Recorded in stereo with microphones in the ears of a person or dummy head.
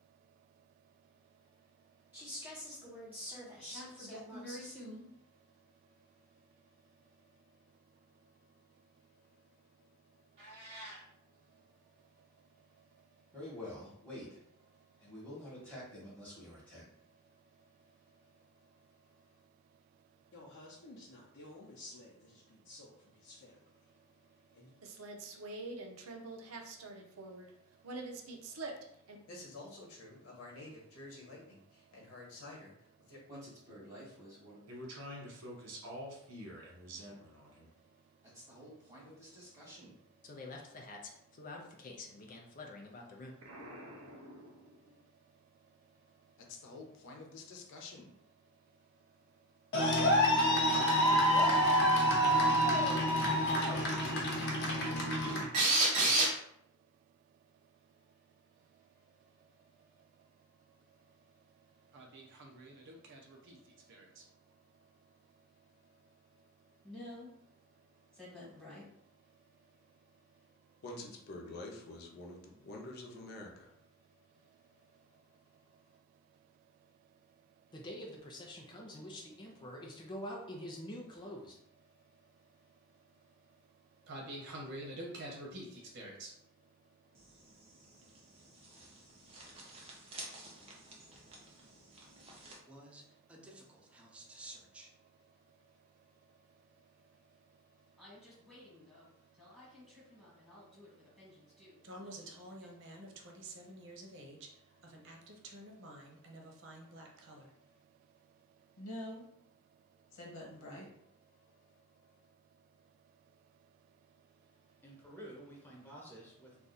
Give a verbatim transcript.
She stresses the word service. Can't forget so them very soon. Very well, wait, and we will not attack them unless we are attacked. Your husband is not the only slave that has been sold from his family. And the sled swayed and trembled, half started forward. One of his feet slipped, and... This is also true of our native Jersey Lightning and hard cider. Once its bird life was one. They were trying to focus all fear and resentment on him. That's the whole point of this discussion. So they left the hats, flew out of the case, and began fluttering about the room. That's the whole point of this discussion. I'm being hungry and I don't care to repeat the experience. No, said Button Bright. Once its bird life was one of the wonders of America. The day of the procession comes in which the emperor is to go out in his new clothes. I'm being hungry and I don't care to repeat the experience. It was a difficult house to search. I'm just waiting, though, till I can trip him up, and I'll do it with a vengeance, too. John was a tall young man of twenty-seven years of age, of an active turn of mind, and of a fine black color. No, said Button Bright. In Peru, we find vases with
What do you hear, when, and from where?
2.1 s a woman speaking: 10° right (ahead or behind), 1.2 m
3.6 s a woman speaking: 5° left (ahead or behind), 1.5 m
10.4 s a cat meowing: 25° right (ahead or behind), 1.3 m
13.3 s a man speaking: 10° left (ahead or behind), 1.4 m
20.3 s a woman speaking: 60° left (ahead or behind), 0.8 m
24.8 s a woman speaking: 85° right, 0.7 m
29.3 s a man speaking: 80° left, 1.3 m
33.3 s a man speaking: 15° right (ahead or behind), 1.5 m
34.7 s a man speaking: 80° right, 1.2 m
38.2 s a man speaking: 15° right (ahead or behind), 1.4 m
40.2 s a man speaking: 40° left (ahead or behind), 0.5 m
43.4 s an explosion: 75° right (ahead or behind), 0.9 m
46.4 s a man speaking: 70° left (ahead or behind), 0.8 m
49.7 s a clap: 60° left (ahead or behind), 0.9 m
55.5 s a drill: 45° right (ahead or behind), 0.9 m
61.9 s a man speaking: 65° right (ahead or behind), 0.7 m
66.8 s a woman speaking: centre (ahead or behind), 1.6 m
70.8 s a man speaking: 55° left (ahead or behind), 0.8 m
77.7 s a man speaking: 25° left (ahead or behind), 0.6 m
84.1 s a man speaking: 65° right (ahead or behind), 0.8 m
87.2 s crumpling: 30° right (ahead or behind), 0.6 m
92.7 s a man speaking: 5° right (ahead or behind), 0.6 m
98.0 s a woman speaking: 5° right (ahead or behind), 1.7 m
101.8 s a woman speaking: 65° right (ahead or behind), 0.9 m
108.8 s a woman speaking: 80° left, 1.4 m
114.8 s a man speaking: 10° left (ahead or behind), 0.9 m